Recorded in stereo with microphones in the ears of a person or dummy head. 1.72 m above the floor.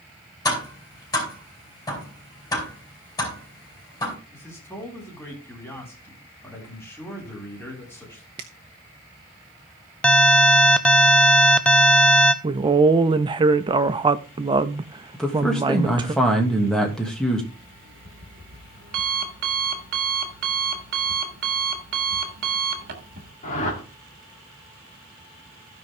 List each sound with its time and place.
0.5 s tapping: 20° left (ahead or behind), 4.5 m
4.3 s a man speaking: 15° left (ahead or behind), 5 m
8.4 s a finger snap: 20° right (ahead or behind), 0.9 m
10.0 s an alarm: 5° left (ahead or behind), 0.7 m
12.4 s a woman speaking: 20° right (ahead or behind), 0.6 m
15.1 s a man speaking: centre (ahead or behind), 2.5 m
17.5 s an alarm clock: 50° right (ahead or behind), 1.6 m
23.4 s a whoosh: 40° left (ahead or behind), 1.8 m